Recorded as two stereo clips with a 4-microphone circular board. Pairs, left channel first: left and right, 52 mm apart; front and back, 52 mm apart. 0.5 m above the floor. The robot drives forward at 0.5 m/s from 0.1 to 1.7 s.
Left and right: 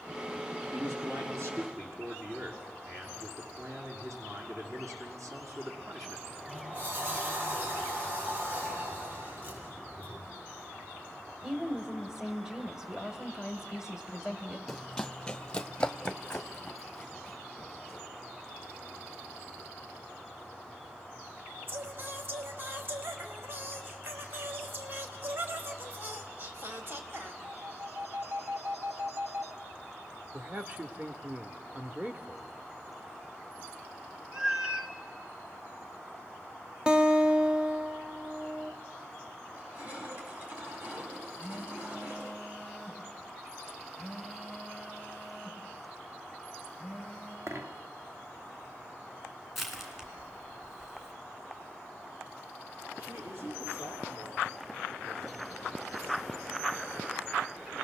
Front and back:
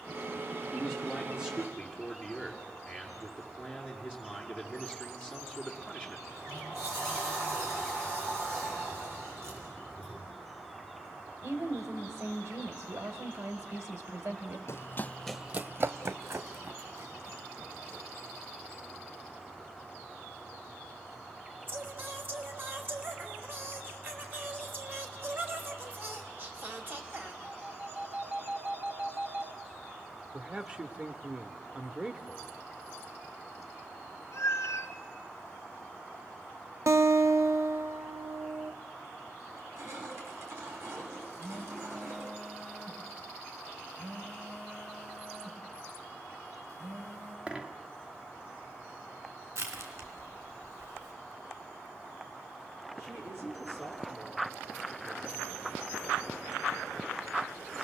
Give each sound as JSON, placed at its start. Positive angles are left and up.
{"t": 0.7, "sound": "a man speaking", "azimuth_deg": -100, "distance_m": 5.5}
{"t": 6.3, "sound": "a sliding door", "azimuth_deg": -145, "distance_m": 7.5}
{"t": 11.4, "sound": "a woman speaking", "azimuth_deg": -170, "distance_m": 2.5}
{"t": 14.7, "sound": "running footsteps", "azimuth_deg": 0, "distance_m": 0.9}
{"t": 21.7, "sound": "singing", "azimuth_deg": -135, "distance_m": 2.0}
{"t": 27.4, "sound": "a phone ringing", "azimuth_deg": -125, "distance_m": 1.8}
{"t": 30.3, "sound": "a man speaking", "azimuth_deg": -130, "distance_m": 0.9}
{"t": 34.3, "sound": "a cat meowing", "azimuth_deg": -15, "distance_m": 0.9}
{"t": 36.9, "sound": "a guitar", "azimuth_deg": -160, "distance_m": 0.7}
{"t": 39.5, "sound": "crushing", "azimuth_deg": -150, "distance_m": 4.5}
{"t": 41.3, "sound": "a phone buzzing", "azimuth_deg": 160, "distance_m": 8.5}
{"t": 47.5, "sound": "a dropped coin", "azimuth_deg": -110, "distance_m": 1.2}
{"t": 49.5, "sound": "crushing", "azimuth_deg": -175, "distance_m": 3.5}
{"t": 53.0, "sound": "a woman speaking", "azimuth_deg": -135, "distance_m": 7.5}